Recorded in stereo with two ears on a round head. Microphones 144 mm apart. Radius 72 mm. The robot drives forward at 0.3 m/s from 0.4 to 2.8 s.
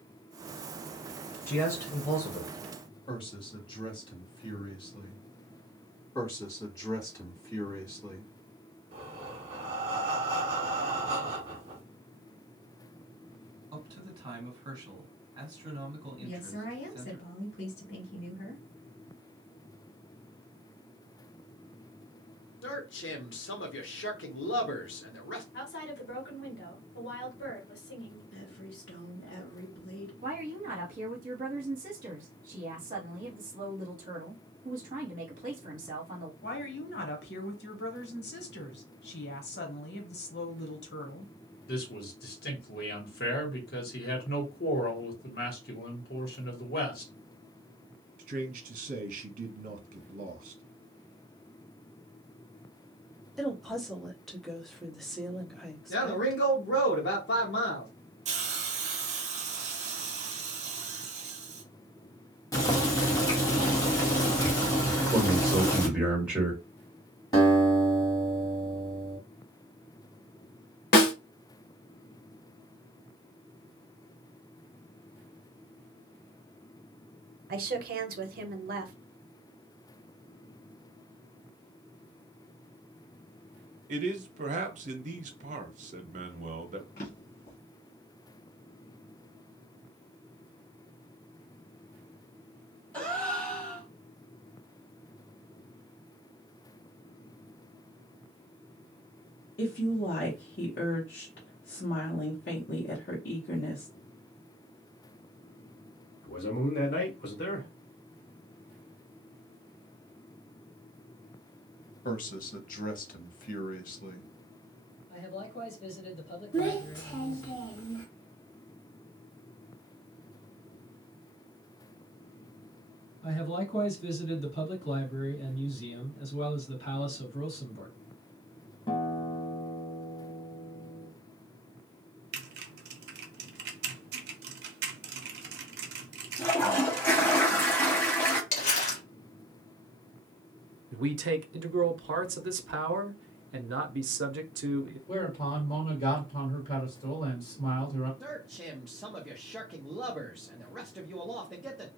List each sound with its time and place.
1.5 s a man speaking: 15° left (ahead or behind), 0.9 m; by 2.5 s 20° left (ahead or behind), 0.6 m
3.1 s a man speaking: 30° left (ahead or behind), 1.1 m
6.2 s a man speaking: 20° left (ahead or behind), 1.4 m
8.9 s breathing: 40° right (ahead or behind), 1.1 m
13.7 s a man speaking: 25° right (ahead or behind), 1.4 m
16.2 s a woman speaking: 70° left (ahead or behind), 1.0 m
22.6 s a man speaking: 85° left, 0.8 m
25.5 s a woman speaking: 70° left (ahead or behind), 1.1 m
28.3 s a woman speaking: 70° left (ahead or behind), 0.8 m
30.2 s a woman speaking: 35° right (ahead or behind), 1.0 m
36.4 s a woman speaking: 70° left (ahead or behind), 1.0 m
41.7 s a man speaking: 65° left (ahead or behind), 1.1 m
48.2 s a man speaking: 50° right (ahead or behind), 0.9 m
53.4 s a woman speaking: centre (ahead or behind), 0.9 m
55.9 s a man speaking: 75° left (ahead or behind), 0.6 m
58.2 s a hiss: 45° right (ahead or behind), 0.7 m
62.5 s boiling: 20° left (ahead or behind), 0.9 m
64.9 s a man speaking: 10° right (ahead or behind), 1.2 m
67.3 s a guitar: 25° left (ahead or behind), 1.5 m
70.9 s a snare drum: 60° left (ahead or behind), 0.7 m
77.5 s a woman speaking: 60° right (ahead or behind), 0.7 m
83.9 s a man speaking: 45° right (ahead or behind), 0.7 m
87.0 s a drawer: 55° left (ahead or behind), 1.4 m
92.9 s a gasp: 10° left (ahead or behind), 1.3 m
99.6 s a woman speaking: 60° left (ahead or behind), 0.9 m
106.2 s a man speaking: 70° left (ahead or behind), 1.1 m
112.0 s a man speaking: 55° left (ahead or behind), 0.7 m
115.1 s a man speaking: 40° left (ahead or behind), 1.6 m
116.5 s a child speaking: 25° left (ahead or behind), 1.5 m
123.2 s a man speaking: 45° left (ahead or behind), 1.7 m
128.9 s a guitar: 30° left (ahead or behind), 0.6 m
132.3 s typing on a keyboard: 70° right (ahead or behind), 0.6 m
136.4 s a toilet flushing: 15° left (ahead or behind), 0.6 m
138.5 s crumpling: 50° left (ahead or behind), 1.1 m
140.9 s a man speaking: 85° right, 0.6 m
145.1 s a man speaking: 35° left (ahead or behind), 1.4 m
148.2 s a man speaking: centre (ahead or behind), 0.7 m